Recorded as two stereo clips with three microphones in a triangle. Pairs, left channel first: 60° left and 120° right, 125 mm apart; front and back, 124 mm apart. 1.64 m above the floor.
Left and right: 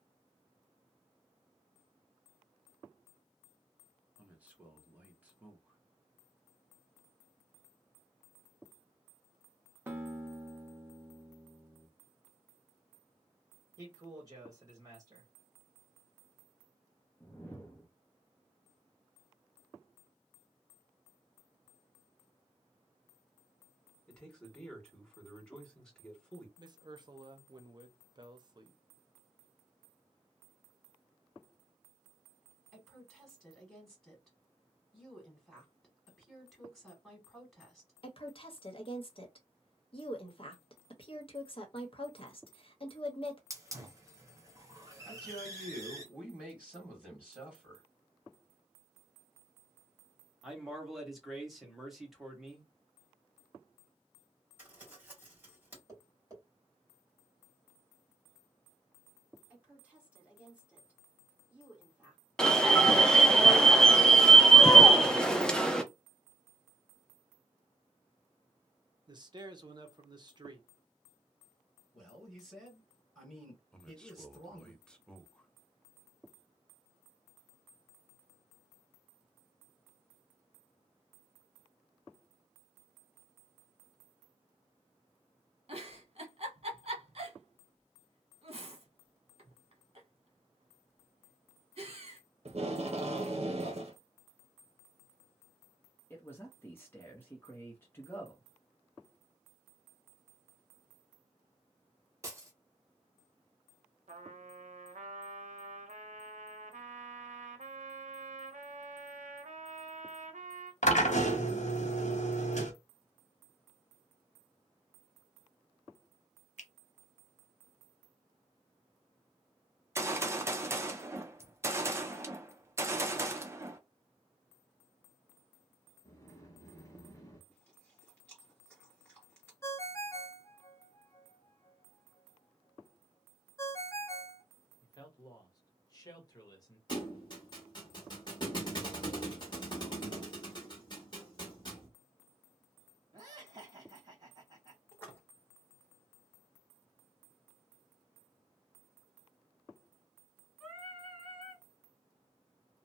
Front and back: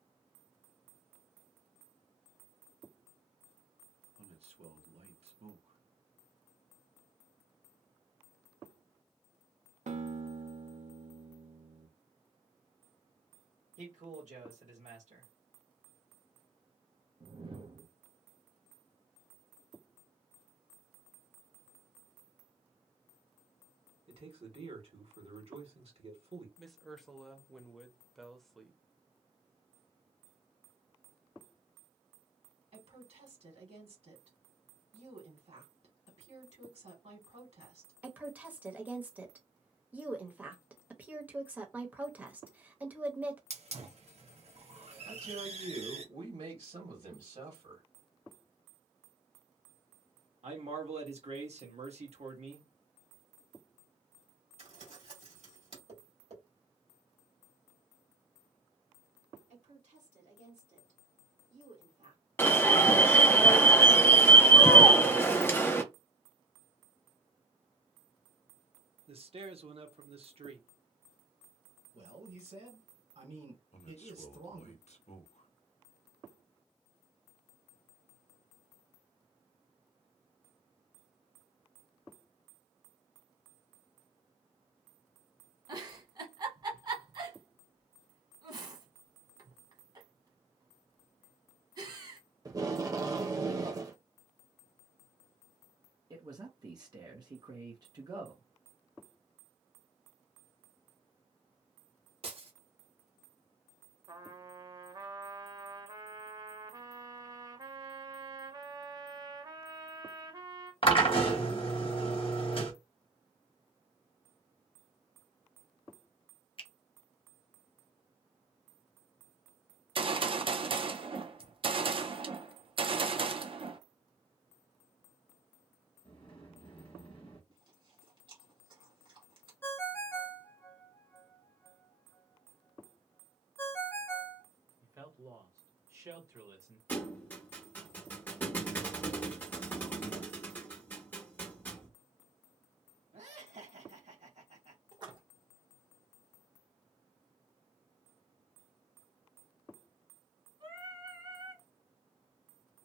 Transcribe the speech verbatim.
Unswelled light smoke. Keep cool, Joe, said his master. It takes a day or two for the rejoicings to get fully. Miss Ursula Winwood fell asleep. I protested against it. You, in fact, appeared to accept my protest. I protested against it. You, in fact, appeared to accept my protest and to admit... I tell you, we make some of them suffer. I marvel at his grace and mercy toward me. I protested against it. You, in fact... The stairs went up from the street. Well, he said, I mean, it is strong. Light smoke. It was up these stairs he craved to go. Felt lost, shelterless, and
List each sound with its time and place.
4.2 s a man speaking: 165° left, 1.0 m
9.9 s a guitar: 170° left, 0.7 m
13.8 s a man speaking: straight behind, 1.2 m
17.2 s a whoosh: 130° left, 0.7 m
24.1 s a man speaking: 145° left, 1.9 m
26.6 s a man speaking: 85° right, 0.6 m
32.7 s a woman speaking: 150° left, 1.9 m
38.0 s a woman speaking: 105° left, 1.0 m
43.5 s a hiss: straight behind, 0.9 m
45.0 s a woman speaking: 155° left, 1.9 m
50.4 s a man speaking: 150° left, 1.3 m
54.6 s crumpling: 170° left, 1.9 m
55.9 s tapping: 175° right, 1.8 m
59.5 s a woman speaking: 160° left, 1.8 m
62.4 s an alarm: 10° right, 0.5 m
69.1 s a man speaking: 165° right, 0.7 m
71.9 s a man speaking: 145° left, 2.0 m
73.7 s a man speaking: 25° right, 0.7 m
85.7 s a giggle: 135° right, 1.0 m
92.5 s tape being pulled: 125° right, 0.7 m
96.1 s a man speaking: 130° left, 0.7 m
102.2 s breaking glass: straight behind, 1.1 m
104.1 s a trumpet: 125° right, 0.6 m
110.8 s a drill: 45° left, 1.0 m
116.6 s a finger snap: 45° left, 0.5 m
120.0 s a gunshot: straight behind, 0.6 m
126.0 s a sliding door: 5° left, 1.0 m
127.5 s chewing: 140° left, 1.8 m
129.6 s a ringtone: 40° left, 0.6 m
134.8 s a man speaking: 115° left, 1.1 m
136.9 s a thud: 65° left, 1.3 m
143.1 s laughter: 175° right, 1.8 m
144.9 s a splash: 130° left, 1.2 m
150.6 s singing: 150° left, 2.5 m